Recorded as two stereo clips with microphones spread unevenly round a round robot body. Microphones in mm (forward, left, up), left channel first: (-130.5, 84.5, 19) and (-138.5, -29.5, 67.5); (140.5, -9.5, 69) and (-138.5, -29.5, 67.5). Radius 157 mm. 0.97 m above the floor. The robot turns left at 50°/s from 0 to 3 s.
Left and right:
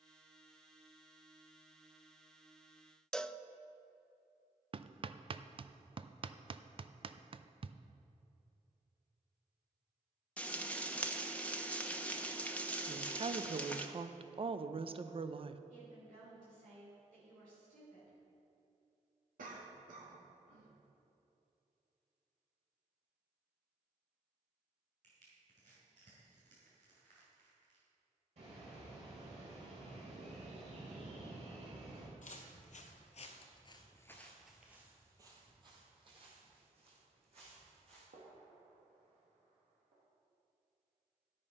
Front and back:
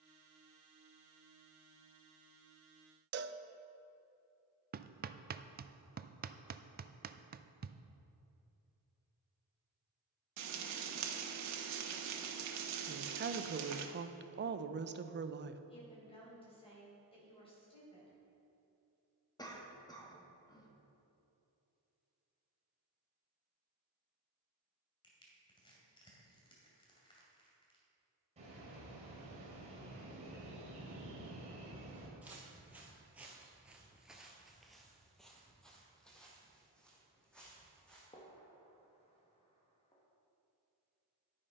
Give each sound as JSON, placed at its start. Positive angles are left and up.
{"t": 3.1, "sound": "a cowbell", "azimuth_deg": 145, "distance_m": 0.5}
{"t": 4.7, "sound": "hammering", "azimuth_deg": -150, "distance_m": 0.6}
{"t": 10.4, "sound": "frying", "azimuth_deg": 160, "distance_m": 1.1}
{"t": 12.9, "sound": "a woman speaking", "azimuth_deg": -150, "distance_m": 0.7}
{"t": 15.7, "sound": "a woman speaking", "azimuth_deg": -65, "distance_m": 4.5}
{"t": 19.4, "sound": "a cough", "azimuth_deg": -70, "distance_m": 1.8}
{"t": 25.0, "sound": "crushing", "azimuth_deg": -70, "distance_m": 2.5}
{"t": 28.4, "sound": "a bird", "azimuth_deg": -110, "distance_m": 3.5}
{"t": 32.2, "sound": "footsteps", "azimuth_deg": 100, "distance_m": 1.7}
{"t": 38.1, "sound": "a gunshot", "azimuth_deg": -60, "distance_m": 2.0}